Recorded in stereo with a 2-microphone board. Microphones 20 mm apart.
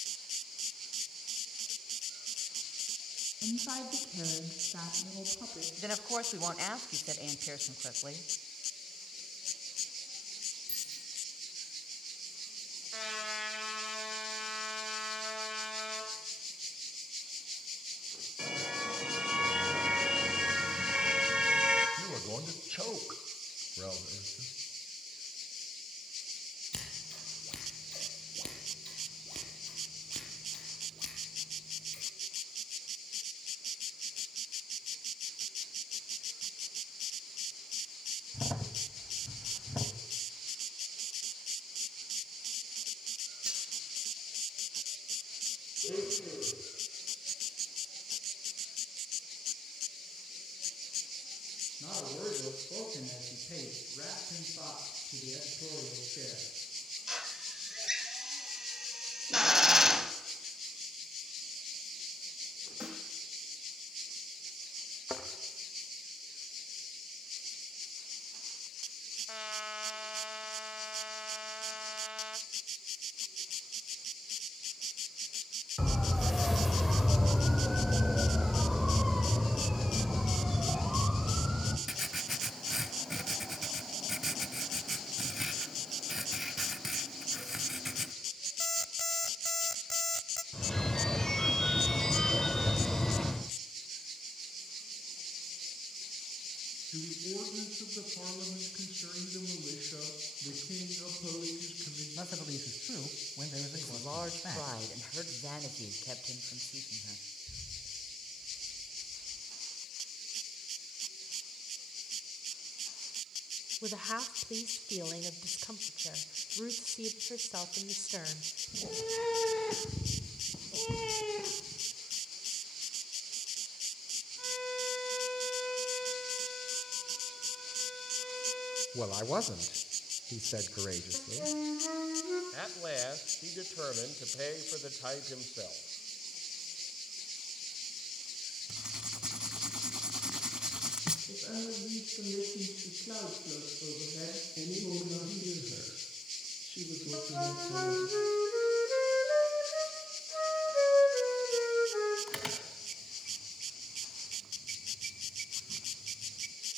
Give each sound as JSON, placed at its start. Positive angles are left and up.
{"t": 3.4, "sound": "a woman speaking", "side_deg": -30, "distance_m": 4.5}
{"t": 5.8, "sound": "a woman speaking", "side_deg": -40, "distance_m": 1.4}
{"t": 10.7, "sound": "a bicycle bell", "side_deg": 80, "distance_m": 5.5}
{"t": 12.9, "sound": "a trumpet", "side_deg": 10, "distance_m": 5.5}
{"t": 18.4, "sound": "a car horn", "side_deg": -55, "distance_m": 3.5}
{"t": 22.0, "sound": "a man speaking", "side_deg": -45, "distance_m": 2.5}
{"t": 26.7, "sound": "scissors", "side_deg": 50, "distance_m": 6.5}
{"t": 38.3, "sound": "a crack", "side_deg": -40, "distance_m": 2.0}
{"t": 43.5, "sound": "cutlery clinking", "side_deg": -45, "distance_m": 3.5}
{"t": 45.8, "sound": "a blender", "side_deg": 80, "distance_m": 9.0}
{"t": 51.8, "sound": "a man speaking", "side_deg": 65, "distance_m": 7.0}
{"t": 57.1, "sound": "a drill", "side_deg": -20, "distance_m": 1.8}
{"t": 62.8, "sound": "a snare drum", "side_deg": -80, "distance_m": 8.5}
{"t": 65.1, "sound": "a thud", "side_deg": -45, "distance_m": 5.0}
{"t": 69.3, "sound": "a trumpet", "side_deg": -55, "distance_m": 0.7}
{"t": 75.8, "sound": "a siren", "side_deg": -5, "distance_m": 2.0}
{"t": 81.9, "sound": "writing", "side_deg": -15, "distance_m": 1.4}
{"t": 88.6, "sound": "an alarm clock", "side_deg": 15, "distance_m": 0.8}
{"t": 90.5, "sound": "a phone ringing", "side_deg": 25, "distance_m": 0.7}
{"t": 96.9, "sound": "a man speaking", "side_deg": 45, "distance_m": 6.0}
{"t": 102.2, "sound": "a man speaking", "side_deg": -15, "distance_m": 2.0}
{"t": 103.7, "sound": "a man speaking", "side_deg": 5, "distance_m": 1.6}
{"t": 107.5, "sound": "a bird", "side_deg": 75, "distance_m": 8.5}
{"t": 113.8, "sound": "a woman speaking", "side_deg": -30, "distance_m": 1.2}
{"t": 118.7, "sound": "a cat meowing", "side_deg": 30, "distance_m": 2.5}
{"t": 124.4, "sound": "a violin", "side_deg": 25, "distance_m": 3.0}
{"t": 128.9, "sound": "a man speaking", "side_deg": 15, "distance_m": 1.1}
{"t": 131.1, "sound": "a flute", "side_deg": -50, "distance_m": 3.0}
{"t": 132.5, "sound": "a man speaking", "side_deg": 5, "distance_m": 1.3}
{"t": 138.7, "sound": "writing", "side_deg": -40, "distance_m": 1.4}
{"t": 141.3, "sound": "a woman speaking", "side_deg": 70, "distance_m": 6.0}
{"t": 144.6, "sound": "a woman speaking", "side_deg": -25, "distance_m": 7.0}
{"t": 147.1, "sound": "a flute", "side_deg": -40, "distance_m": 4.0}
{"t": 152.3, "sound": "an alarm", "side_deg": 10, "distance_m": 3.0}